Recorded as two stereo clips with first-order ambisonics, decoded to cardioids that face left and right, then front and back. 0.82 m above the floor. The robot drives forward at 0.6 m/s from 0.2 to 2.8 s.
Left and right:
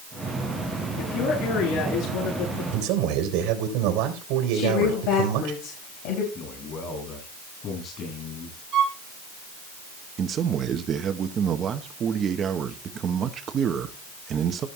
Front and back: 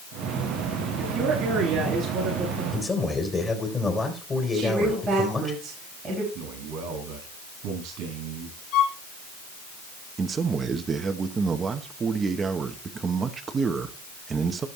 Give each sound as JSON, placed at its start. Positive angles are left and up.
{"t": 1.0, "sound": "a woman speaking", "azimuth_deg": 110, "distance_m": 9.5}
{"t": 2.7, "sound": "a man speaking", "azimuth_deg": -70, "distance_m": 3.0}
{"t": 4.5, "sound": "a woman speaking", "azimuth_deg": 105, "distance_m": 5.0}
{"t": 6.3, "sound": "a man speaking", "azimuth_deg": 145, "distance_m": 6.5}
{"t": 8.7, "sound": "a violin", "azimuth_deg": -35, "distance_m": 4.0}
{"t": 10.2, "sound": "a man speaking", "azimuth_deg": -125, "distance_m": 1.0}